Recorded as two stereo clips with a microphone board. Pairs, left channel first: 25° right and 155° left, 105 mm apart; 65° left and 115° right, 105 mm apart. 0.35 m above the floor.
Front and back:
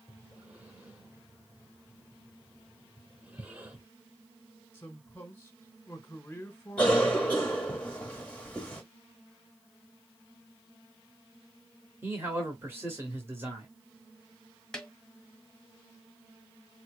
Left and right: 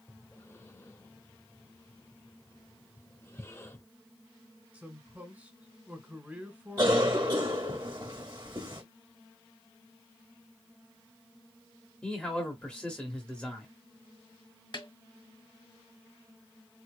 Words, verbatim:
Some post or career for He, however, persisted in his design.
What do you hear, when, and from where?
0.1 s breathing: 100° left, 0.9 m
4.7 s a man speaking: 60° right, 1.4 m
6.8 s a cough: 90° right, 1.3 m
12.0 s a man speaking: 135° left, 1.2 m
14.7 s a snare drum: 60° left, 1.1 m